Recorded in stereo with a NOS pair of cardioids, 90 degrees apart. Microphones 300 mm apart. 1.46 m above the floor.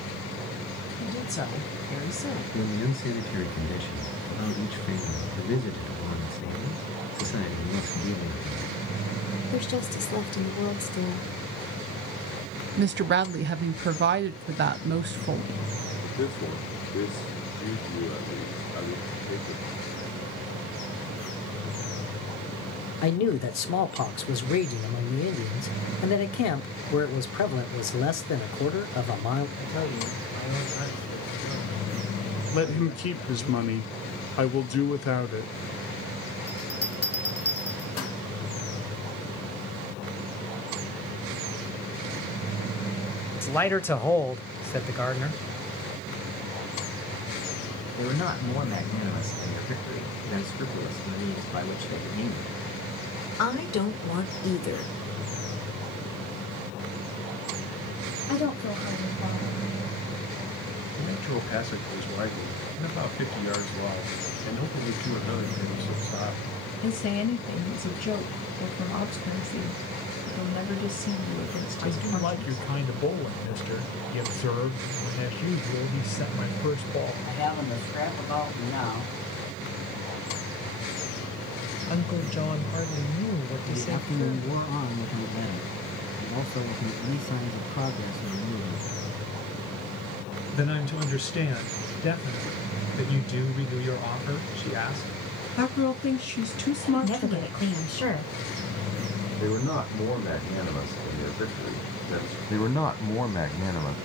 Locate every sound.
1.0 s a woman speaking: 35° left, 0.9 m
2.5 s a man speaking: 45° left, 1.6 m
9.5 s a woman speaking: 55° left, 0.9 m
12.8 s a woman speaking: 40° right, 0.5 m
16.0 s a man speaking: 55° left, 3 m
23.0 s a man speaking: 60° left, 0.8 m
29.6 s a man speaking: 70° left, 1.8 m
32.5 s a man speaking: 55° left, 0.7 m
36.5 s a bell: 55° left, 1.1 m
43.4 s a man speaking: 10° left, 0.5 m
48.0 s a man speaking: 45° left, 1.5 m
53.4 s a woman speaking: 60° left, 1.2 m
58.3 s a woman speaking: 65° left, 2.5 m
61.0 s a man speaking: 50° left, 1.5 m
66.8 s a woman speaking: 60° left, 2 m
71.8 s a man speaking: 50° left, 1.0 m
77.2 s a man speaking: 65° left, 3 m
81.9 s a woman speaking: 25° left, 0.6 m
83.7 s a man speaking: 30° left, 0.9 m
90.5 s a man speaking: 45° left, 1.3 m
95.6 s a woman speaking: 55° left, 2.5 m
96.9 s a woman speaking: 50° left, 1.1 m
99.4 s a man speaking: 70° left, 1.3 m
102.5 s a man speaking: 15° left, 0.7 m